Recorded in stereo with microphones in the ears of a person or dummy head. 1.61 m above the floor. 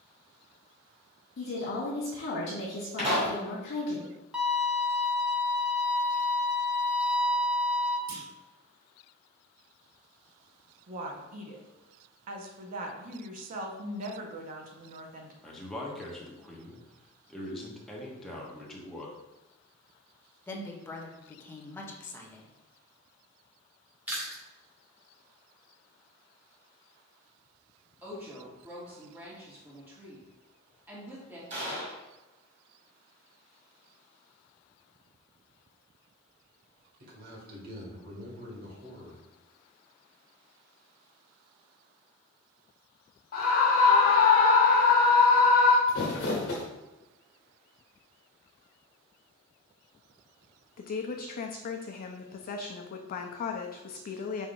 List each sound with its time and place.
1.4 s a woman speaking: 65° left (ahead or behind), 1.1 m
3.0 s a pop: 40° right (ahead or behind), 2 m
4.3 s a violin: 5° right (ahead or behind), 0.7 m
8.1 s a clunk: 50° right (ahead or behind), 1.7 m
10.9 s a woman speaking: 45° right (ahead or behind), 0.9 m
15.4 s a man speaking: 5° left (ahead or behind), 1.0 m
20.5 s a woman speaking: 15° left (ahead or behind), 0.6 m
24.1 s chewing: 5° right (ahead or behind), 1.4 m
28.0 s a woman speaking: 10° right (ahead or behind), 1.6 m
31.5 s a gunshot: 40° right (ahead or behind), 2 m
37.0 s a man speaking: 55° right (ahead or behind), 1.8 m
43.3 s a scream: 50° left (ahead or behind), 1.0 m
45.9 s crumpling: 75° left (ahead or behind), 1.5 m
50.8 s a woman speaking: 55° left (ahead or behind), 0.6 m